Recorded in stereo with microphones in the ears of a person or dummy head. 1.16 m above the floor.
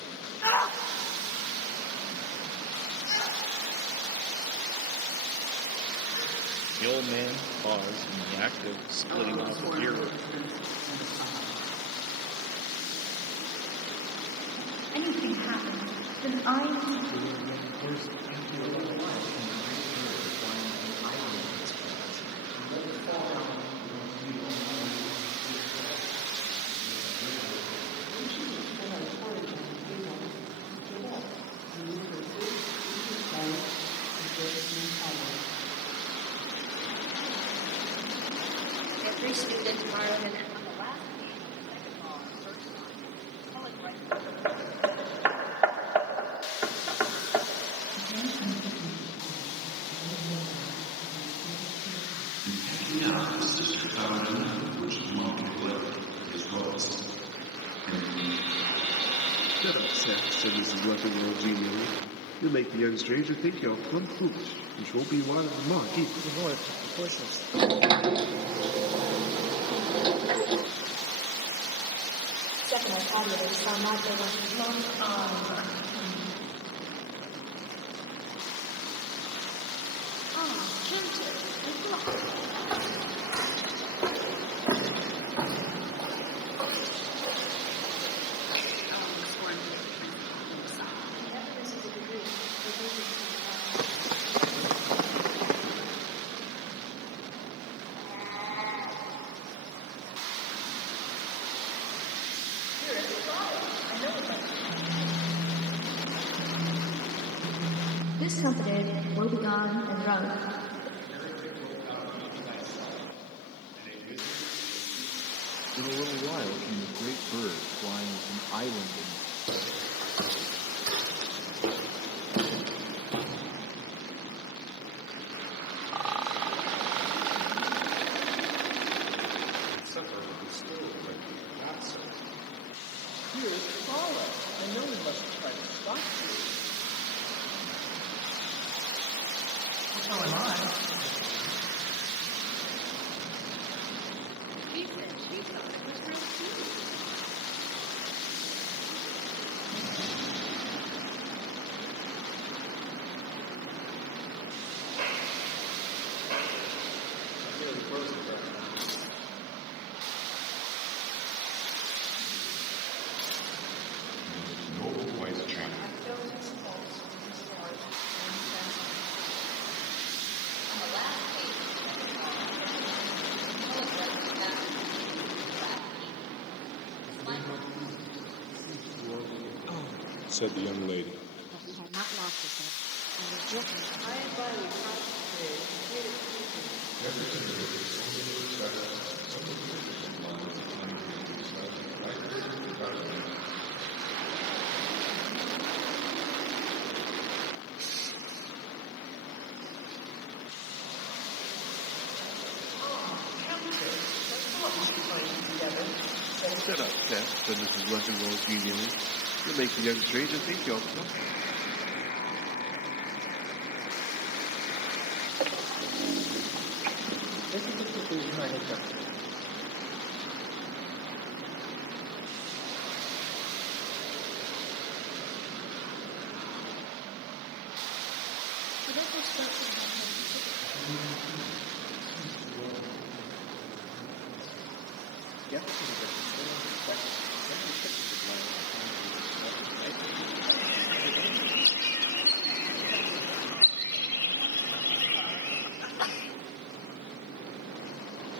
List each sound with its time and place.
0.4 s a shout: 10° left (ahead or behind), 1.3 m; by 6.4 s 20° left (ahead or behind), 7 m
6.8 s a man speaking: 40° right (ahead or behind), 0.7 m
9.1 s a woman speaking: 60° right (ahead or behind), 3.5 m
14.6 s a woman speaking: 10° left (ahead or behind), 6 m
17.1 s a man speaking: 45° left (ahead or behind), 1.2 m
18.5 s a man speaking: 65° right (ahead or behind), 4.5 m
23.8 s a man speaking: 35° right (ahead or behind), 8.5 m
28.1 s a woman speaking: 20° left (ahead or behind), 2.5 m
39.0 s a woman speaking: 50° right (ahead or behind), 2 m
40.5 s a woman speaking: 10° right (ahead or behind), 3 m
44.1 s hammering: 15° right (ahead or behind), 2.5 m
48.0 s a woman speaking: 20° left (ahead or behind), 9.5 m
52.4 s a man speaking: 50° right (ahead or behind), 9 m
58.2 s a buzzer: 45° left (ahead or behind), 1.3 m
59.6 s a man speaking: 55° left (ahead or behind), 0.9 m
66.2 s a man speaking: 20° right (ahead or behind), 0.6 m
67.5 s a sliding door: 20° right (ahead or behind), 0.6 m
72.6 s a woman speaking: 25° right (ahead or behind), 4 m
74.5 s a woman speaking: 10° left (ahead or behind), 7 m
80.3 s a woman speaking: 25° left (ahead or behind), 3.5 m
82.1 s footsteps: centre (ahead or behind), 4 m; by 88.6 s 20° right (ahead or behind), 7.5 m
88.9 s a woman speaking: 70° left (ahead or behind), 1.9 m
91.2 s a woman speaking: 20° right (ahead or behind), 4 m
93.7 s running footsteps: 40° right (ahead or behind), 2.5 m; by 95.6 s 35° right (ahead or behind), 3.5 m
97.9 s a cat meowing: 10° left (ahead or behind), 4 m
102.8 s a woman speaking: 5° left (ahead or behind), 6.5 m
104.5 s a phone buzzing: 55° right (ahead or behind), 5 m
108.2 s a woman speaking: 20° left (ahead or behind), 2 m
111.0 s a man speaking: 50° right (ahead or behind), 7 m
115.8 s a man speaking: 10° left (ahead or behind), 0.7 m
119.5 s footsteps: 50° right (ahead or behind), 2.5 m; by 123.3 s 35° right (ahead or behind), 5 m
125.9 s a rattle: centre (ahead or behind), 0.9 m
129.7 s a man speaking: 55° right (ahead or behind), 4.5 m
133.3 s a woman speaking: 30° left (ahead or behind), 1.7 m
139.9 s a man speaking: 5° right (ahead or behind), 8 m
144.7 s a woman speaking: 55° right (ahead or behind), 3 m
149.7 s a gunshot: centre (ahead or behind), 6 m
155.0 s a gunshot: 40° right (ahead or behind), 2.5 m
157.4 s a man speaking: 20° left (ahead or behind), 3 m
158.8 s a camera shutter: 10° right (ahead or behind), 5 m
164.3 s a man speaking: 5° left (ahead or behind), 4.5 m
165.8 s a woman speaking: 5° right (ahead or behind), 6.5 m
170.7 s a woman speaking: 30° right (ahead or behind), 5.5 m
177.1 s a man speaking: 40° right (ahead or behind), 4 m
179.7 s a man speaking: 30° left (ahead or behind), 0.8 m
181.5 s a woman speaking: 15° right (ahead or behind), 0.7 m
184.0 s a woman speaking: 10° right (ahead or behind), 4.5 m
187.0 s a man speaking: 35° right (ahead or behind), 5.5 m
192.3 s a gasp: 80° right, 7.5 m
197.8 s crushing: 75° right (ahead or behind), 2 m
202.8 s a woman speaking: 20° left (ahead or behind), 6 m
206.7 s a man speaking: 5° left (ahead or behind), 1.0 m
211.1 s a buzzer: 35° left (ahead or behind), 0.8 m
215.4 s a squeak: 40° right (ahead or behind), 0.9 m
217.5 s a man speaking: centre (ahead or behind), 1.7 m
228.9 s a woman speaking: 80° right, 2.5 m
230.6 s a man speaking: 25° left (ahead or behind), 7.5 m
235.5 s a man speaking: 40° left (ahead or behind), 1.5 m
240.5 s a bird: 10° left (ahead or behind), 1.8 m
245.8 s a sneeze: 85° left, 0.8 m